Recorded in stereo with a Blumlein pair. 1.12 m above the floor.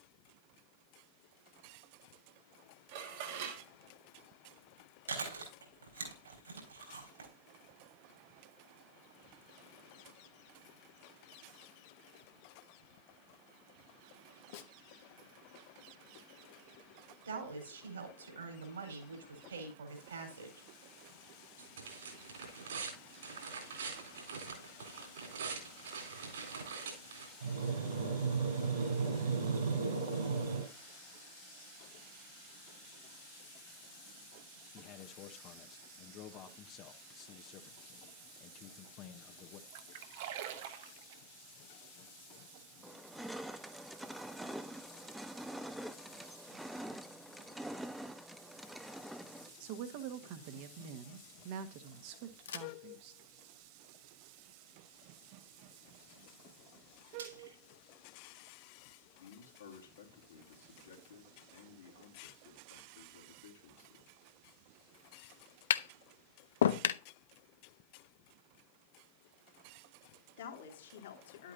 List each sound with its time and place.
2.9 s dishes clattering: 50° right, 1.6 m
5.1 s chewing: 70° right, 4 m
14.5 s a snare drum: 50° left, 0.8 m
17.2 s a woman speaking: 70° right, 4 m
21.6 s tearing paper: 60° right, 3.5 m
27.4 s breathing: 65° right, 3.5 m
34.7 s a man speaking: 35° left, 1.0 m
39.7 s a splash: 50° right, 0.9 m
42.8 s crushing: 5° right, 0.6 m
49.6 s a woman speaking: 45° right, 1.5 m
52.5 s a crack: 65° left, 0.8 m
57.2 s frying: 70° right, 4 m
59.1 s a man speaking: 65° left, 2.5 m
65.7 s tapping: 65° left, 0.5 m
70.4 s a woman speaking: 60° left, 2.5 m